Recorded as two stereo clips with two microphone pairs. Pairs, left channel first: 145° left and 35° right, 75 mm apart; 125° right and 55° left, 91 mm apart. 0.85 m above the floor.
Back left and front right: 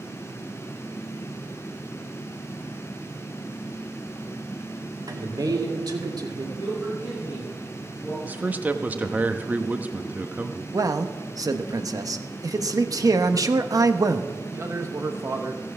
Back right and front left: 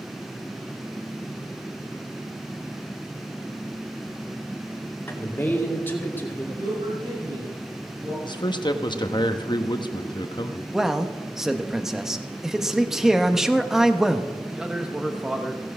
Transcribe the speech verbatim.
I made it and took it to him. He'll forgive me. Well, his first step was to hire three woodsmen to accompany. Well, said the princess, if it sleeps here, I'm sure I won't. The others were her father,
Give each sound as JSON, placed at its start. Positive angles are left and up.
{"t": 5.1, "sound": "a man speaking", "azimuth_deg": -55, "distance_m": 2.0}
{"t": 6.5, "sound": "a woman speaking", "azimuth_deg": 45, "distance_m": 7.5}
{"t": 8.2, "sound": "a man speaking", "azimuth_deg": -100, "distance_m": 0.9}
{"t": 10.7, "sound": "a man speaking", "azimuth_deg": -25, "distance_m": 0.9}
{"t": 14.5, "sound": "a man speaking", "azimuth_deg": -20, "distance_m": 1.2}